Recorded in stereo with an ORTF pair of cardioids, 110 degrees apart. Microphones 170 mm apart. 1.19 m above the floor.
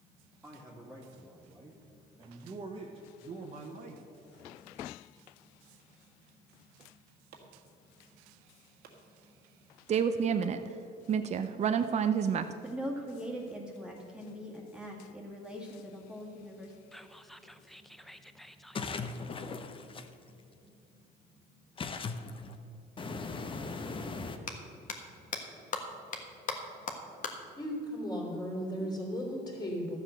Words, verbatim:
I have a right to my life, and you're it. You're my life. Stay with me a minute. Mitya, run and find his max. But no creative intellect can be an act in relation to the whole universe. You come along, Colonel. There's a little table.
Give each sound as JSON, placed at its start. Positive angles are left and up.
{"t": 0.4, "sound": "a man speaking", "azimuth_deg": -5, "distance_m": 2.0}
{"t": 7.3, "sound": "chopping", "azimuth_deg": -70, "distance_m": 1.7}
{"t": 9.9, "sound": "a woman speaking", "azimuth_deg": -40, "distance_m": 0.5}
{"t": 12.6, "sound": "a woman speaking", "azimuth_deg": -5, "distance_m": 2.0}
{"t": 16.9, "sound": "whispering", "azimuth_deg": 0, "distance_m": 0.8}
{"t": 18.8, "sound": "a splash", "azimuth_deg": 30, "distance_m": 0.8}
{"t": 23.0, "sound": "a hiss", "azimuth_deg": 30, "distance_m": 0.9}
{"t": 24.5, "sound": "a clap", "azimuth_deg": 50, "distance_m": 1.5}
{"t": 27.6, "sound": "a woman speaking", "azimuth_deg": 20, "distance_m": 3.0}